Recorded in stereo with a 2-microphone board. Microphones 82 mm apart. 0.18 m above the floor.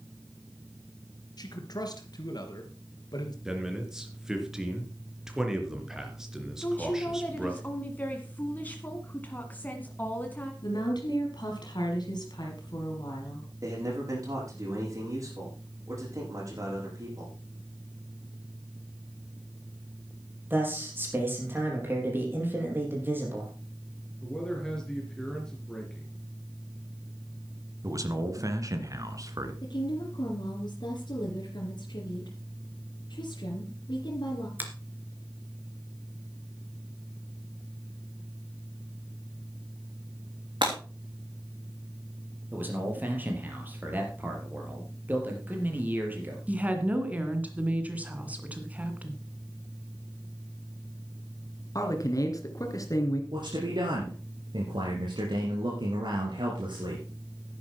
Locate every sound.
1.4 s a man speaking: 55° left (ahead or behind), 3 m
3.5 s a man speaking: 5° right (ahead or behind), 3 m
6.6 s a woman speaking: 20° left (ahead or behind), 1.5 m
10.6 s a woman speaking: 60° left (ahead or behind), 4.5 m
13.6 s a man speaking: 45° right (ahead or behind), 8 m
20.5 s a man speaking: 25° right (ahead or behind), 6 m
24.2 s a man speaking: 5° left (ahead or behind), 3 m
27.8 s a man speaking: 45° right (ahead or behind), 1.9 m
29.6 s a woman speaking: 65° left (ahead or behind), 2.5 m
34.6 s a finger snap: 25° right (ahead or behind), 2.5 m
40.6 s breaking glass: 70° right (ahead or behind), 7 m
42.5 s a man speaking: 25° right (ahead or behind), 4 m
46.5 s a woman speaking: 20° right (ahead or behind), 2 m
51.8 s a man speaking: 45° left (ahead or behind), 2.5 m
53.3 s a man speaking: 70° right (ahead or behind), 4 m